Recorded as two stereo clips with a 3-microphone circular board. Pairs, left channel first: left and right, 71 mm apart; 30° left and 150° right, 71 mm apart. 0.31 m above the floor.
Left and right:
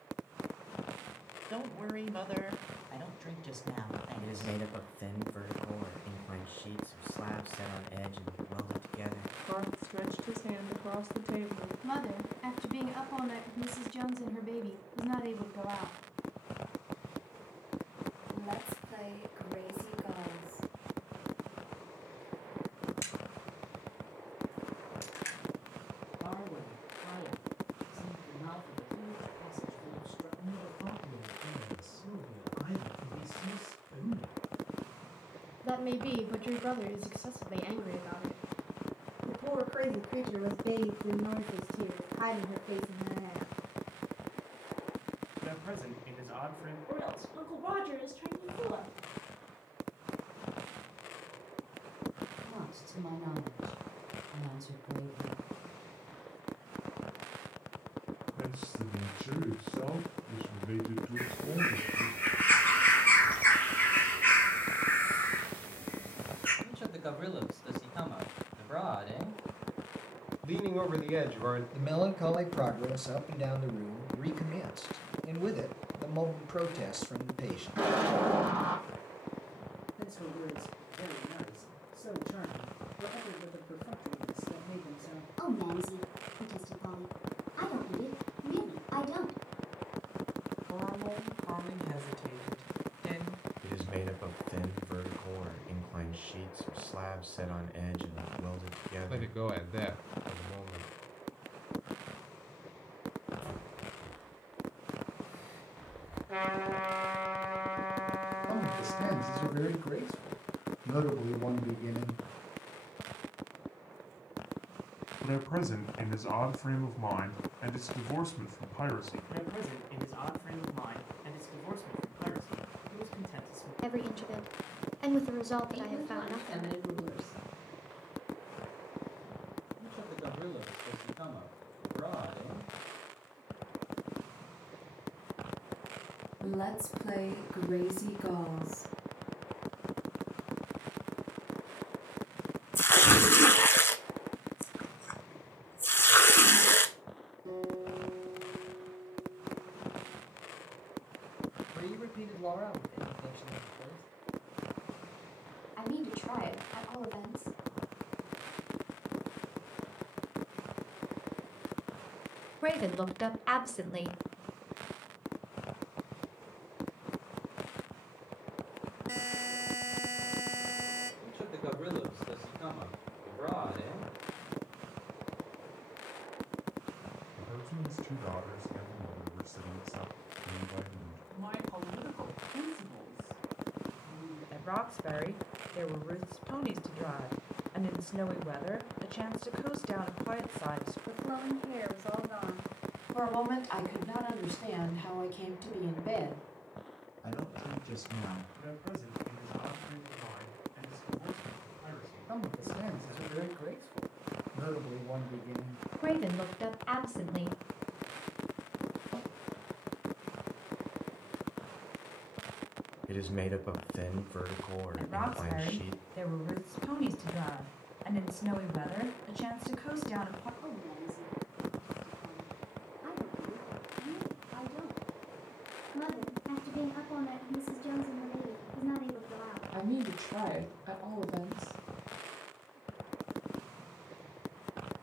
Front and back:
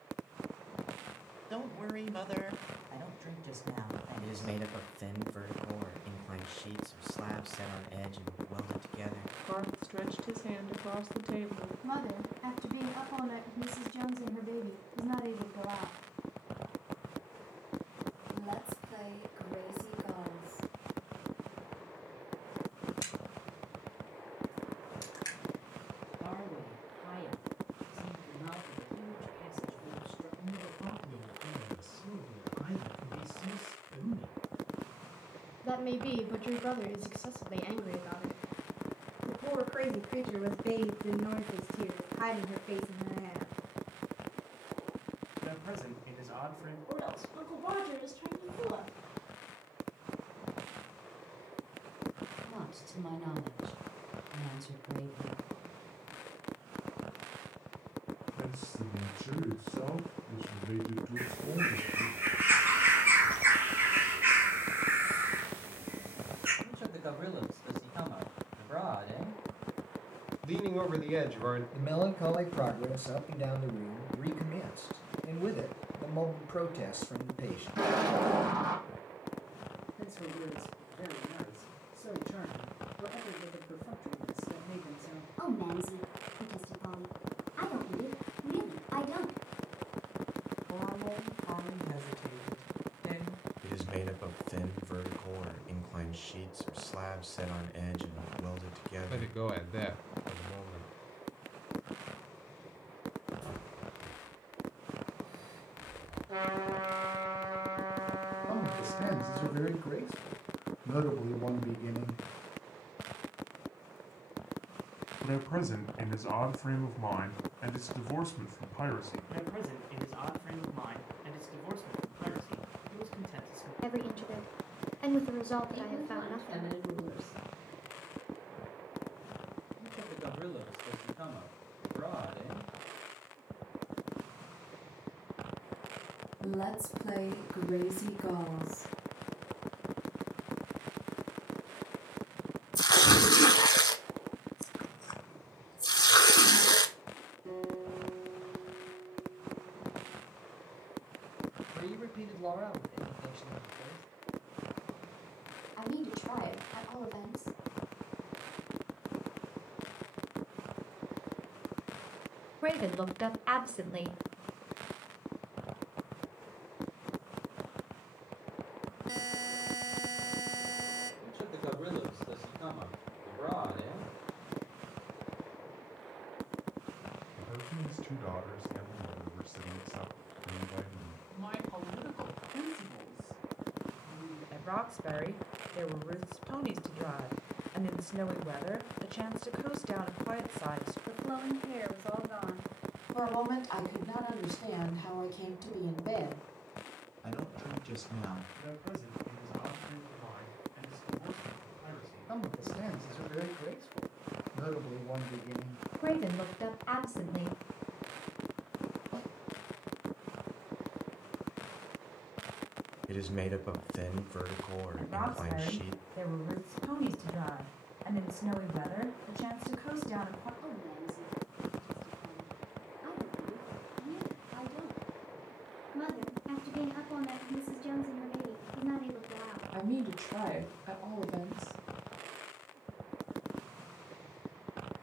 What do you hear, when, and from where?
1.5 s a man speaking: 75° right, 1.0 m
2.9 s a man speaking: 170° left, 1.9 m
4.2 s a man speaking: 125° left, 1.2 m
9.4 s a woman speaking: 90° right, 1.0 m
11.8 s a woman speaking: 175° right, 2.5 m
18.3 s a woman speaking: 155° right, 5.5 m
23.0 s a crack: 45° left, 3 m
26.2 s a man speaking: 120° left, 4 m
30.4 s a man speaking: 125° left, 5.5 m
35.6 s a woman speaking: 30° right, 1.6 m
39.3 s a woman speaking: 100° right, 2.5 m
45.4 s a man speaking: 145° right, 1.7 m
46.9 s a woman speaking: 150° right, 5.5 m
52.5 s a woman speaking: 60° right, 2 m
58.4 s a man speaking: 150° right, 1.9 m
61.2 s a bird: 155° left, 2.5 m
66.6 s a man speaking: 175° right, 2.0 m
70.4 s a man speaking: 95° right, 1.4 m
71.7 s a man speaking: 10° right, 1.6 m
77.8 s an explosion: 160° right, 4.5 m
80.0 s a man speaking: 85° left, 3.5 m
85.4 s a woman speaking: 85° left, 2.5 m
90.7 s a woman speaking: straight ahead, 1.9 m
93.6 s a man speaking: 55° right, 1.1 m
99.1 s a man speaking: 40° right, 0.9 m
103.4 s breathing: 155° right, 5.5 m
106.3 s a trumpet: 160° right, 4 m
108.5 s a man speaking: 75° left, 1.9 m
115.2 s a man speaking: 65° left, 1.5 m
119.3 s a man speaking: 145° left, 2.5 m
123.8 s a woman speaking: 5° right, 1.1 m
125.7 s a woman speaking: 170° right, 3.5 m
129.8 s a man speaking: 100° right, 3 m
136.4 s a woman speaking: 70° left, 2.5 m
142.8 s tearing paper: 35° left, 0.5 m
147.4 s a guitar: 105° right, 3.5 m
151.7 s a man speaking: 145° left, 1.5 m
155.8 s a woman speaking: 35° left, 3 m
162.6 s a woman speaking: 170° left, 1.0 m
169.1 s a buzzer: 135° right, 0.8 m
171.2 s a man speaking: 160° right, 5 m
177.4 s a man speaking: 85° right, 1.4 m
181.3 s a woman speaking: 55° right, 1.9 m
184.5 s a woman speaking: 145° left, 0.9 m
191.1 s a woman speaking: 105° right, 1.4 m
193.1 s a woman speaking: 35° left, 2.5 m
197.2 s a man speaking: 115° left, 3 m
198.6 s a man speaking: 135° right, 4.5 m
202.3 s a man speaking: 40° right, 1.3 m
206.0 s a woman speaking: 15° left, 1.3 m
209.1 s a snare drum: 175° right, 4.5 m
213.1 s a man speaking: 85° left, 0.9 m
215.0 s a woman speaking: straight behind, 2.5 m
220.6 s a woman speaking: 160° right, 5 m
225.9 s a woman speaking: 140° left, 3.5 m
229.7 s a woman speaking: 110° right, 4 m